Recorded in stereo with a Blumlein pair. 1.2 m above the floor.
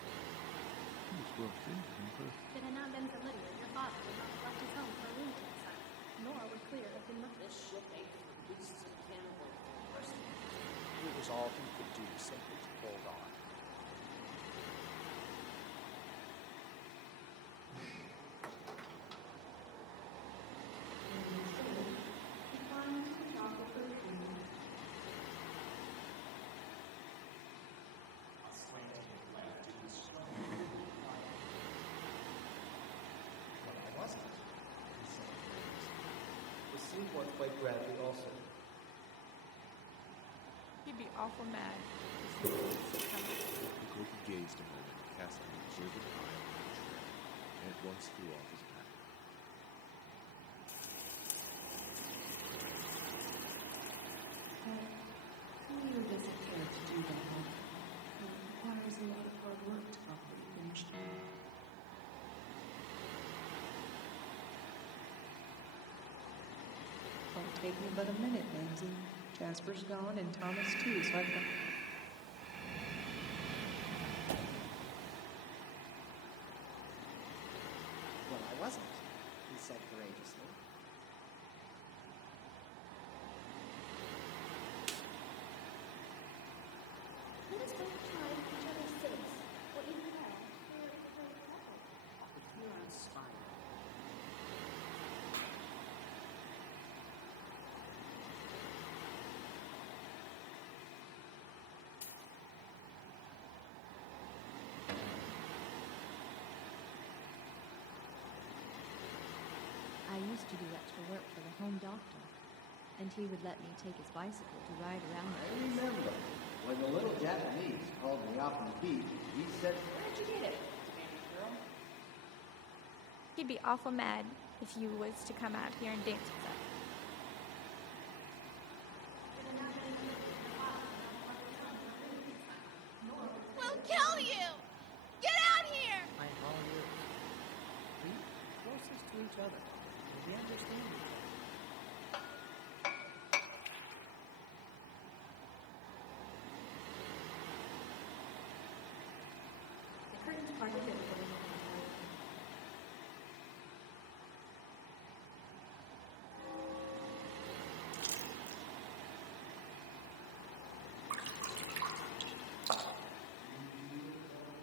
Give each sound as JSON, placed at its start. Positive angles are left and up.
{"t": 1.1, "sound": "a man speaking", "azimuth_deg": -25, "distance_m": 0.5}
{"t": 2.5, "sound": "a woman speaking", "azimuth_deg": -30, "distance_m": 2.5}
{"t": 7.4, "sound": "a man speaking", "azimuth_deg": 40, "distance_m": 4.5}
{"t": 11.0, "sound": "a man speaking", "azimuth_deg": 15, "distance_m": 0.8}
{"t": 17.7, "sound": "a sliding door", "azimuth_deg": -5, "distance_m": 0.8}
{"t": 21.1, "sound": "a woman speaking", "azimuth_deg": -60, "distance_m": 6.0}
{"t": 28.4, "sound": "a man speaking", "azimuth_deg": -60, "distance_m": 8.5}
{"t": 30.2, "sound": "a drawer", "azimuth_deg": 5, "distance_m": 3.0}
{"t": 33.6, "sound": "a man speaking", "azimuth_deg": 45, "distance_m": 5.0}
{"t": 36.6, "sound": "a man speaking", "azimuth_deg": -45, "distance_m": 4.0}
{"t": 40.9, "sound": "a woman speaking", "azimuth_deg": 35, "distance_m": 0.8}
{"t": 42.4, "sound": "a toilet flushing", "azimuth_deg": -5, "distance_m": 4.5}
{"t": 43.8, "sound": "a man speaking", "azimuth_deg": 30, "distance_m": 0.7}
{"t": 50.7, "sound": "frying", "azimuth_deg": 60, "distance_m": 6.0}
{"t": 54.6, "sound": "a woman speaking", "azimuth_deg": -50, "distance_m": 3.0}
{"t": 60.9, "sound": "a piano", "azimuth_deg": 10, "distance_m": 3.5}
{"t": 67.3, "sound": "a woman speaking", "azimuth_deg": -10, "distance_m": 2.5}
{"t": 70.4, "sound": "breathing", "azimuth_deg": -10, "distance_m": 4.0}
{"t": 74.3, "sound": "a door slam", "azimuth_deg": -55, "distance_m": 2.0}
{"t": 78.3, "sound": "a man speaking", "azimuth_deg": 30, "distance_m": 2.0}
{"t": 84.9, "sound": "a snare drum", "azimuth_deg": -25, "distance_m": 1.9}
{"t": 87.5, "sound": "a woman speaking", "azimuth_deg": 45, "distance_m": 4.0}
{"t": 90.1, "sound": "a woman speaking", "azimuth_deg": 65, "distance_m": 1.3}
{"t": 92.3, "sound": "a man speaking", "azimuth_deg": 50, "distance_m": 2.5}
{"t": 95.3, "sound": "a clap", "azimuth_deg": -70, "distance_m": 2.0}
{"t": 102.0, "sound": "a dropped coin", "azimuth_deg": 70, "distance_m": 5.5}
{"t": 104.9, "sound": "a cupboard door", "azimuth_deg": -50, "distance_m": 4.0}
{"t": 110.1, "sound": "a woman speaking", "azimuth_deg": 0, "distance_m": 1.0}
{"t": 115.2, "sound": "a man speaking", "azimuth_deg": 45, "distance_m": 3.0}
{"t": 119.9, "sound": "a woman speaking", "azimuth_deg": -45, "distance_m": 2.5}
{"t": 123.4, "sound": "a woman speaking", "azimuth_deg": 30, "distance_m": 0.5}
{"t": 129.3, "sound": "a woman speaking", "azimuth_deg": -55, "distance_m": 8.0}
{"t": 133.6, "sound": "a shout", "azimuth_deg": -20, "distance_m": 0.7}
{"t": 136.2, "sound": "a man speaking", "azimuth_deg": -55, "distance_m": 1.0}
{"t": 142.1, "sound": "hammering", "azimuth_deg": 45, "distance_m": 1.3}
{"t": 143.5, "sound": "a splash", "azimuth_deg": 60, "distance_m": 6.5}
{"t": 150.1, "sound": "a woman speaking", "azimuth_deg": 50, "distance_m": 3.5}
{"t": 156.3, "sound": "a bell", "azimuth_deg": 50, "distance_m": 2.5}
{"t": 157.9, "sound": "a splash", "azimuth_deg": -70, "distance_m": 2.5}
{"t": 161.1, "sound": "dripping", "azimuth_deg": -60, "distance_m": 3.5}
{"t": 163.3, "sound": "a man speaking", "azimuth_deg": 70, "distance_m": 6.5}